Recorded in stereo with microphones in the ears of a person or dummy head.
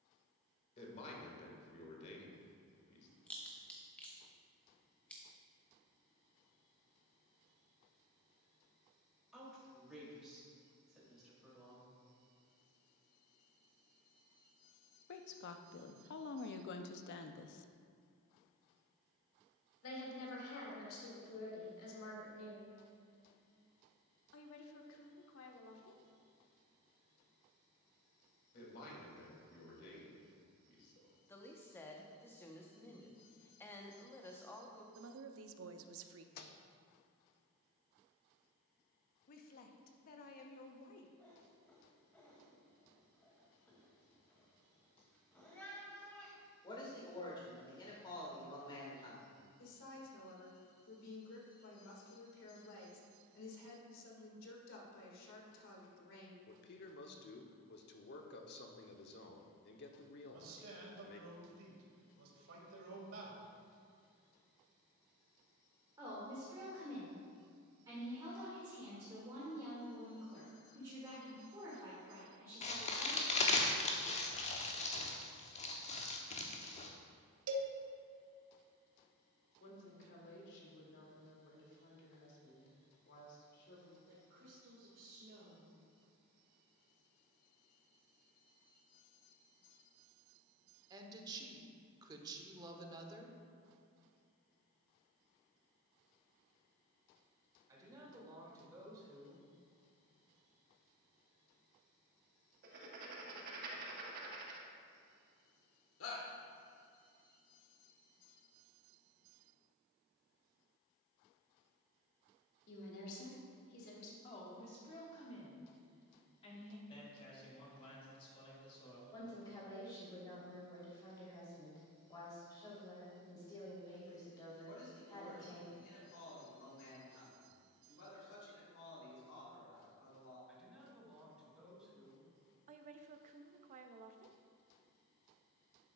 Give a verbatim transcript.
It might have been preordained. He's "Outrageous!" said Mister Furlong. Great Scott, Billy, how long are you going to stand this? They had never had much sleep fluidity, as Margaret knew. Are you ready for a coup and acquire the lottery? It might have been preordained, he saw. The least said, the soonest mended. And let us all hope the mother of these boys was free. Reflect that I am your wife. What is the origin of the inequality among mankind? His size, however, through being gripped by a muscular pair of legs, and his head was suddenly jerked up by a sharp tug at the rein. What Peter must do was to work up something of his own and get the real must secret stand to on make their own feet, must fight their own battle. Oh, Miss Brill, come in. And he held out his hand to the one young woman clerk, who drew back in horrified fright as she saw the Once in Calais, she would not know where to find her husband, whilst shoveled like crystals of snow. And did she? Could she love another? I do not belong to those who... Ah! You were there, sir? He said res- Oh, Miss Brill, come in. And he... Then, casting one glance at the spelling of the soil. Once in Calais, she would not know where to find her husband, whilst Chauvelin and stealing the papers at Dover what is the had obtained of the inequality among mankind, and whether such inequality is authorized by the law. I do not belong to those who... Are you ready for a coup and acquire the lottery?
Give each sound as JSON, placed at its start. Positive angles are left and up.
{"t": 0.8, "sound": "a man speaking", "side_deg": 40, "distance_m": 1.7}
{"t": 3.3, "sound": "a crack", "side_deg": 10, "distance_m": 1.1}
{"t": 9.3, "sound": "a woman speaking", "side_deg": -5, "distance_m": 3.0}
{"t": 15.1, "sound": "a woman speaking", "side_deg": 65, "distance_m": 0.6}
{"t": 19.8, "sound": "a woman speaking", "side_deg": 85, "distance_m": 2.0}
{"t": 24.3, "sound": "a woman speaking", "side_deg": 75, "distance_m": 1.0}
{"t": 28.5, "sound": "a man speaking", "side_deg": 60, "distance_m": 3.0}
{"t": 31.3, "sound": "a woman speaking", "side_deg": 15, "distance_m": 0.9}
{"t": 35.0, "sound": "a woman speaking", "side_deg": -80, "distance_m": 0.6}
{"t": 36.4, "sound": "a microwave", "side_deg": 55, "distance_m": 0.6}
{"t": 39.3, "sound": "a woman speaking", "side_deg": 50, "distance_m": 0.9}
{"t": 41.2, "sound": "a cat meowing", "side_deg": 10, "distance_m": 1.6}
{"t": 46.6, "sound": "a man speaking", "side_deg": 25, "distance_m": 2.0}
{"t": 49.6, "sound": "a woman speaking", "side_deg": 80, "distance_m": 1.9}
{"t": 56.5, "sound": "a man speaking", "side_deg": 55, "distance_m": 0.9}
{"t": 60.2, "sound": "a man speaking", "side_deg": -80, "distance_m": 2.0}
{"t": 66.0, "sound": "a woman speaking", "side_deg": -20, "distance_m": 2.0}
{"t": 72.6, "sound": "a crack", "side_deg": 35, "distance_m": 0.8}
{"t": 77.5, "sound": "a cowbell", "side_deg": -80, "distance_m": 1.1}
{"t": 79.6, "sound": "a woman speaking", "side_deg": 65, "distance_m": 2.5}
{"t": 84.1, "sound": "a woman speaking", "side_deg": -70, "distance_m": 1.8}
{"t": 90.9, "sound": "a woman speaking", "side_deg": -25, "distance_m": 0.9}
{"t": 97.7, "sound": "a man speaking", "side_deg": -20, "distance_m": 2.5}
{"t": 102.6, "sound": "writing", "side_deg": -50, "distance_m": 1.3}
{"t": 106.0, "sound": "a shout", "side_deg": 75, "distance_m": 1.1}
{"t": 112.7, "sound": "a woman speaking", "side_deg": 60, "distance_m": 2.0}
{"t": 114.2, "sound": "a woman speaking", "side_deg": 35, "distance_m": 1.5}
{"t": 116.9, "sound": "a man speaking", "side_deg": 35, "distance_m": 3.0}
{"t": 119.1, "sound": "a woman speaking", "side_deg": 20, "distance_m": 3.0}
{"t": 124.6, "sound": "a man speaking", "side_deg": 80, "distance_m": 3.0}
{"t": 130.5, "sound": "a man speaking", "side_deg": -5, "distance_m": 2.5}
{"t": 132.7, "sound": "a woman speaking", "side_deg": -40, "distance_m": 0.6}